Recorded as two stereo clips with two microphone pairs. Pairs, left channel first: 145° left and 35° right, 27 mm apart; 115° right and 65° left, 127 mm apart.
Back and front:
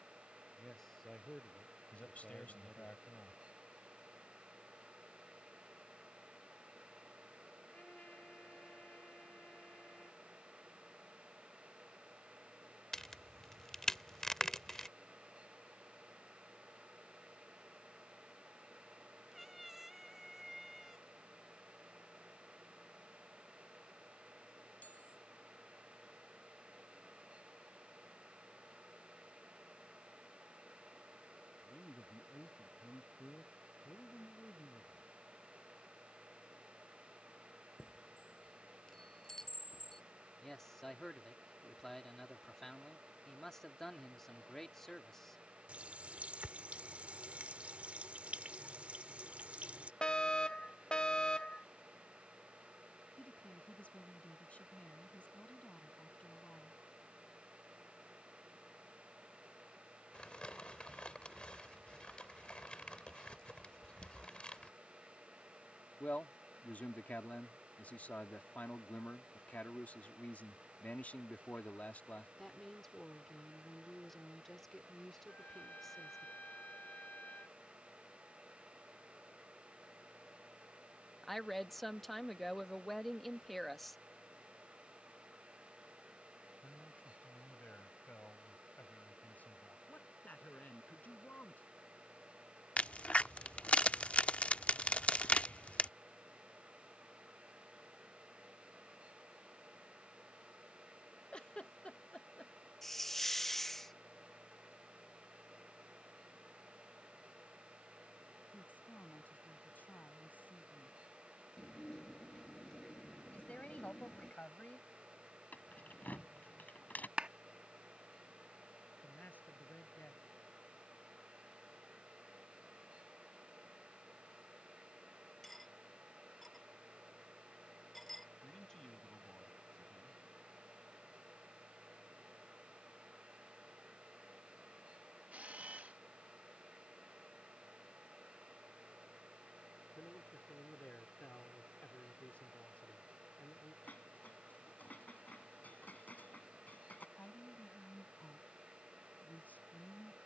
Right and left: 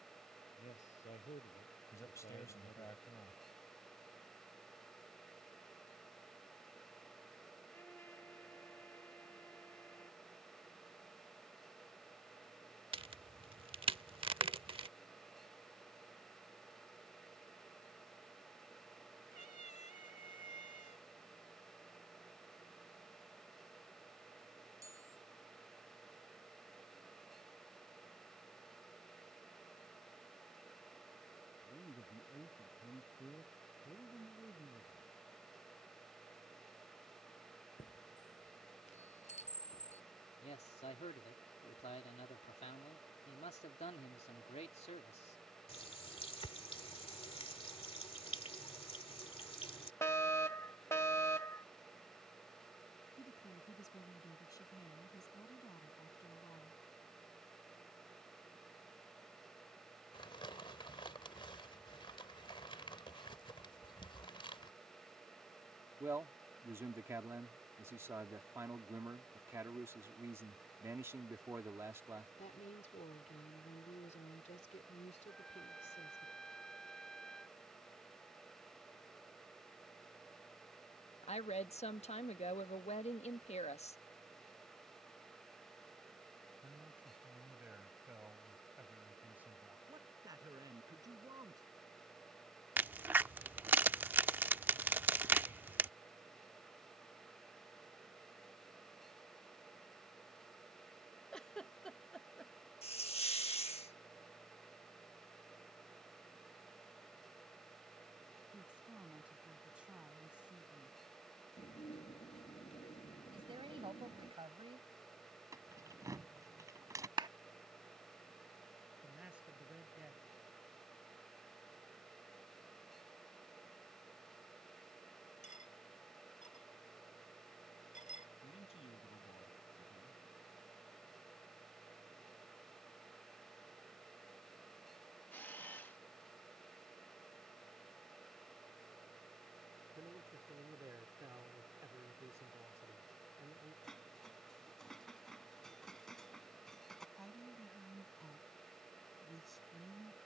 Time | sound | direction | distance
0.6 | a man speaking | 135° right | ?
1.9 | a man speaking | straight behind | ?
7.6 | a trumpet | 175° left | ?
12.9 | a crack | 85° left | ?
19.3 | a cat meowing | 120° right | ?
24.8 | a chime | 130° left | ?
31.6 | a man speaking | 170° left | ?
37.8 | a chime | 140° right | ?
40.4 | a man speaking | 140° right | ?
45.7 | a running tap | 70° right | ?
50.0 | a fire alarm | 175° right | ?
53.2 | a woman speaking | 175° right | ?
60.1 | crumpling | 160° right | ?
66.0 | a man speaking | 135° left | ?
72.4 | a woman speaking | 130° right | ?
75.3 | a trumpet | 160° left | ?
81.2 | a woman speaking | 130° right | ?
86.6 | a man speaking | 145° left | ?
89.9 | a man speaking | 130° left | ?
92.8 | a crack | 140° left | ?
101.3 | a giggle | 165° left | ?
102.8 | a hiss | 135° right | ?
108.5 | a woman speaking | 150° left | ?
111.6 | dishes clattering | 150° right | ?
113.3 | a woman speaking | 115° left | ?
115.5 | keys jangling | 130° left | ?
117.2 | a clap | 15° left | ?
119.0 | a man speaking | 150° left | ?
125.4 | cutlery clinking | 135° right | ?
128.4 | a man speaking | 150° right | ?
135.3 | a camera shutter | 40° right | ?
139.9 | a man speaking | 135° left | ?
143.8 | dishes clattering | 160° left | ?
147.2 | a woman speaking | 160° left | ?